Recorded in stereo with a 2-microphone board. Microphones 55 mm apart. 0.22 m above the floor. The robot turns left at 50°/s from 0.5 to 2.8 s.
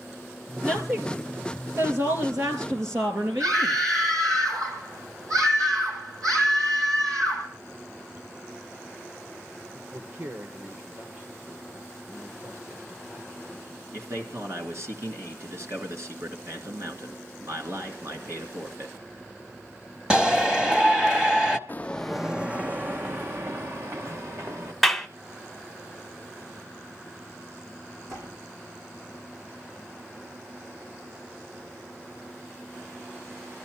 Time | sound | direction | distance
0.6 | a woman speaking | 5° left | 4.5 m
3.4 | a scream | 80° right | 8.5 m
9.7 | a man speaking | 55° right (ahead or behind) | 4 m
13.9 | a man speaking | 55° right (ahead or behind) | 3 m
20.1 | a shout | 15° right (ahead or behind) | 1.3 m
21.7 | footsteps | 35° left (ahead or behind) | 0.5 m
24.8 | a clap | centre (ahead or behind) | 0.9 m
28.1 | a door slam | 75° right (ahead or behind) | 9 m